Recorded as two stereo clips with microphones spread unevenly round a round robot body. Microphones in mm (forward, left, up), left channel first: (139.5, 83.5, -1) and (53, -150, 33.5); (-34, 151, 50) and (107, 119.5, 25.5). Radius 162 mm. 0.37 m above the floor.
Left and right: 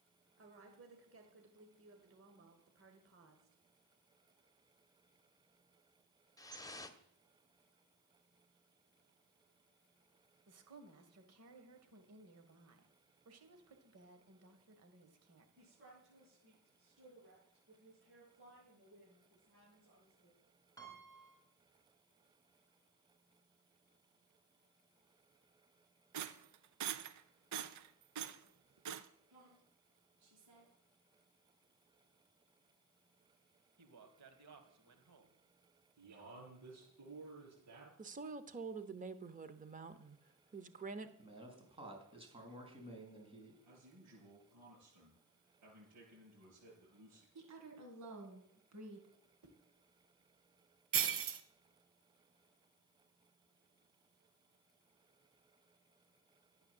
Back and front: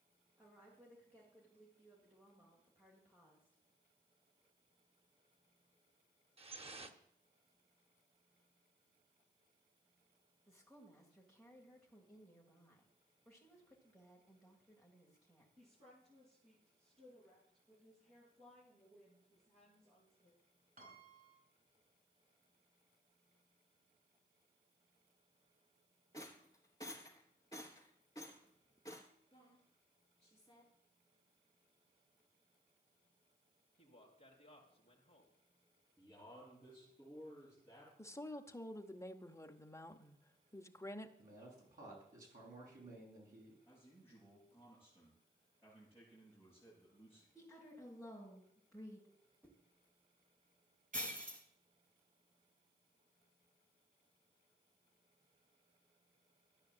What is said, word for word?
Arrived where they could get a good oblique view of the Duomo, the party paused. The schoolmaster carried her to an inn nearby, where she was put to bed and doctored under his care. He sprang to his feet, stood erect, with his hair flying in the wind, his hands on his hips. Dad, she said. He walked out of the office and went home. Beyond this door is that. The soil told of the neighborhood of the mountain, whose granite man of the pot is far more humane than he. As usual, Coniston, having taken into his head that Lucy. He uttered a low breathe.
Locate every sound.
0.4 s a woman speaking: 85° right, 2 m
6.4 s dripping: 5° left, 1.4 m
10.5 s a woman speaking: 100° right, 2 m
15.6 s a woman speaking: 70° right, 7 m
20.8 s a piano: 5° right, 4.5 m
26.1 s a rattle: 115° right, 0.8 m
29.3 s a woman speaking: 105° right, 6 m
33.8 s a man speaking: 135° right, 2.5 m
36.0 s a man speaking: 100° right, 7.5 m
38.0 s a woman speaking: 125° right, 0.9 m
41.2 s a man speaking: 40° right, 5 m
43.6 s a man speaking: 95° right, 7.5 m
47.4 s a woman speaking: 100° right, 4 m
49.4 s a whoosh: 85° right, 2.5 m
50.9 s breaking glass: 80° right, 1.2 m